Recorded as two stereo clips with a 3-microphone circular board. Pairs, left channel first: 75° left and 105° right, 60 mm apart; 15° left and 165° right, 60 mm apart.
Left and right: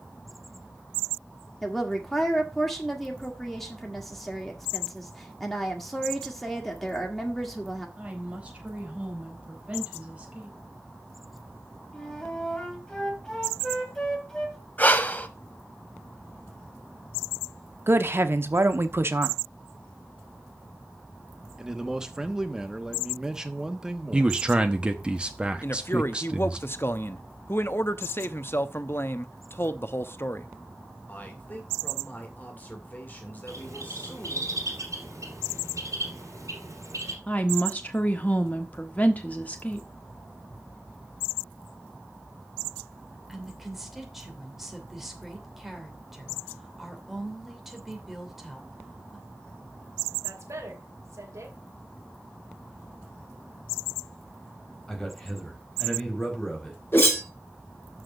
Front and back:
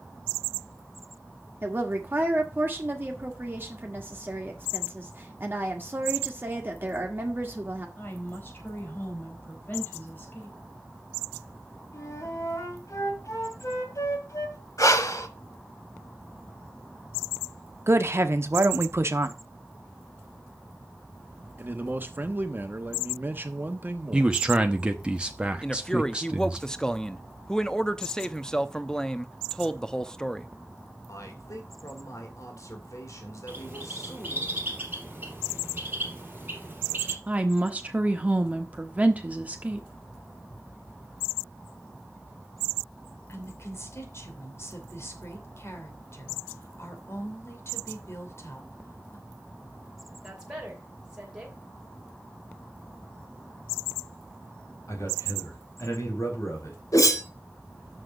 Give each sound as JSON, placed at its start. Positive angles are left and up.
{"t": 1.6, "sound": "a woman speaking", "azimuth_deg": 160, "distance_m": 1.4}
{"t": 8.0, "sound": "a woman speaking", "azimuth_deg": -40, "distance_m": 4.0}
{"t": 11.9, "sound": "a flute", "azimuth_deg": -5, "distance_m": 2.5}
{"t": 14.8, "sound": "breathing", "azimuth_deg": 15, "distance_m": 1.1}
{"t": 17.9, "sound": "a woman speaking", "azimuth_deg": -140, "distance_m": 0.9}
{"t": 21.6, "sound": "a man speaking", "azimuth_deg": -175, "distance_m": 1.0}
{"t": 24.1, "sound": "a man speaking", "azimuth_deg": -130, "distance_m": 0.9}
{"t": 25.6, "sound": "a man speaking", "azimuth_deg": 85, "distance_m": 0.7}
{"t": 31.1, "sound": "a man speaking", "azimuth_deg": 20, "distance_m": 2.5}
{"t": 33.5, "sound": "a bird", "azimuth_deg": -110, "distance_m": 3.0}
{"t": 37.3, "sound": "a woman speaking", "azimuth_deg": 135, "distance_m": 1.1}
{"t": 43.3, "sound": "a woman speaking", "azimuth_deg": -20, "distance_m": 2.5}
{"t": 50.2, "sound": "a woman speaking", "azimuth_deg": -90, "distance_m": 3.0}
{"t": 54.9, "sound": "a man speaking", "azimuth_deg": -10, "distance_m": 3.5}
{"t": 56.9, "sound": "a whoosh", "azimuth_deg": 25, "distance_m": 3.0}